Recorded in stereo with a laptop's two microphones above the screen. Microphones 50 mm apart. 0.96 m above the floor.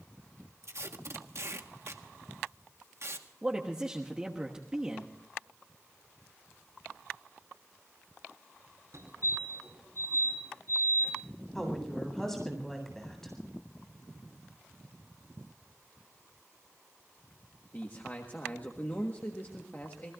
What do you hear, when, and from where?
0.6 s tape being pulled: 60° right (ahead or behind), 1.5 m
3.4 s a man speaking: 15° right (ahead or behind), 1.1 m
8.9 s a fire alarm: 75° right (ahead or behind), 5 m
11.6 s a woman speaking: 5° left (ahead or behind), 8.5 m
17.7 s a man speaking: 35° left (ahead or behind), 1.5 m